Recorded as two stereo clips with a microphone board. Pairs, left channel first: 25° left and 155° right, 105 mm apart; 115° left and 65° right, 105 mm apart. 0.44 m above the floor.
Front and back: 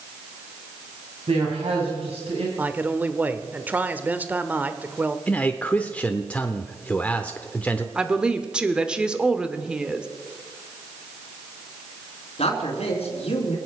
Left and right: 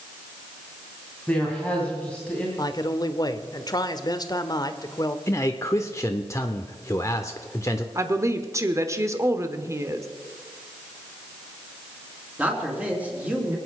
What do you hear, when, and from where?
1.3 s a man speaking: 170° right, 3 m
2.6 s a man speaking: 135° left, 1.0 m
5.3 s a man speaking: 90° left, 0.8 m
8.0 s a woman speaking: 85° right, 1.1 m
12.4 s a man speaking: 10° left, 4.5 m